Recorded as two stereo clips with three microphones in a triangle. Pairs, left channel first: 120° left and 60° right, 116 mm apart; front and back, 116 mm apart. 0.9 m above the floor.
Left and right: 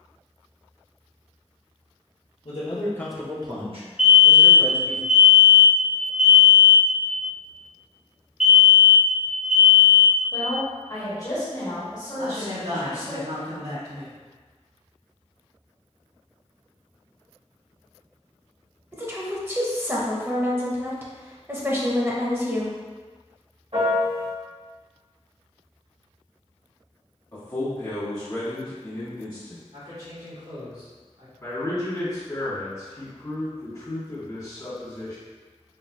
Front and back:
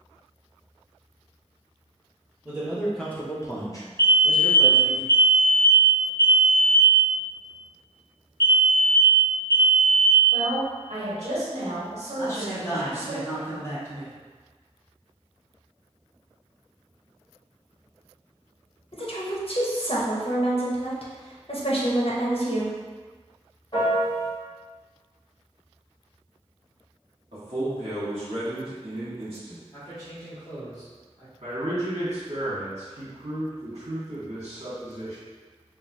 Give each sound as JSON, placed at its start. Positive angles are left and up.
{"t": 2.5, "sound": "a man speaking", "azimuth_deg": 110, "distance_m": 1.0}
{"t": 4.0, "sound": "a fire alarm", "azimuth_deg": 5, "distance_m": 1.2}
{"t": 10.3, "sound": "a woman speaking", "azimuth_deg": 175, "distance_m": 1.7}
{"t": 12.2, "sound": "a man speaking", "azimuth_deg": -65, "distance_m": 1.7}
{"t": 18.9, "sound": "a woman speaking", "azimuth_deg": 5, "distance_m": 0.7}
{"t": 23.7, "sound": "a piano", "azimuth_deg": -50, "distance_m": 2.0}
{"t": 27.3, "sound": "a man speaking", "azimuth_deg": 170, "distance_m": 1.4}
{"t": 29.7, "sound": "a man speaking", "azimuth_deg": -60, "distance_m": 1.6}
{"t": 31.4, "sound": "a man speaking", "azimuth_deg": 175, "distance_m": 1.9}